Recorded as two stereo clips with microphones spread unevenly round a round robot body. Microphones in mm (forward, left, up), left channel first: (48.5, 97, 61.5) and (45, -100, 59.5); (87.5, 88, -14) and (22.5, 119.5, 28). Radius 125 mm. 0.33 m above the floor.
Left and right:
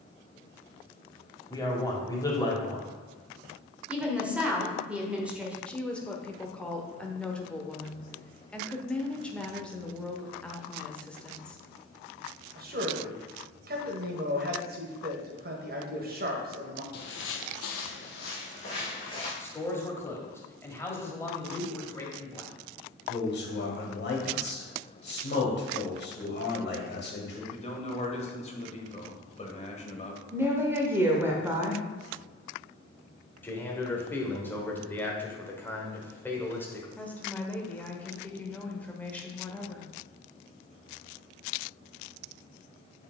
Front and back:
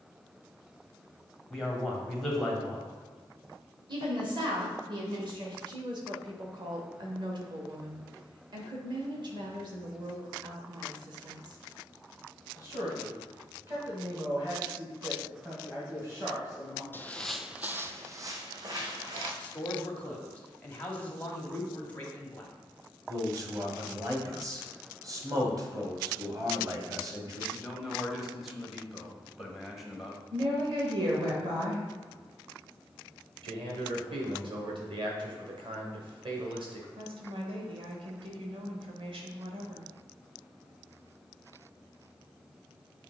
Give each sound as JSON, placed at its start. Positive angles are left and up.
{"t": 1.5, "sound": "a man speaking", "azimuth_deg": 20, "distance_m": 2.0}
{"t": 3.9, "sound": "a woman speaking", "azimuth_deg": -170, "distance_m": 1.3}
{"t": 5.7, "sound": "a woman speaking", "azimuth_deg": 165, "distance_m": 0.9}
{"t": 12.6, "sound": "a man speaking", "azimuth_deg": -115, "distance_m": 1.5}
{"t": 16.9, "sound": "footsteps", "azimuth_deg": 50, "distance_m": 0.9}
{"t": 19.4, "sound": "a man speaking", "azimuth_deg": 15, "distance_m": 1.8}
{"t": 23.1, "sound": "a man speaking", "azimuth_deg": 95, "distance_m": 1.9}
{"t": 27.5, "sound": "a man speaking", "azimuth_deg": 40, "distance_m": 1.6}
{"t": 30.3, "sound": "a woman speaking", "azimuth_deg": -160, "distance_m": 1.1}
{"t": 33.4, "sound": "a man speaking", "azimuth_deg": 165, "distance_m": 1.3}
{"t": 37.0, "sound": "a woman speaking", "azimuth_deg": 165, "distance_m": 1.1}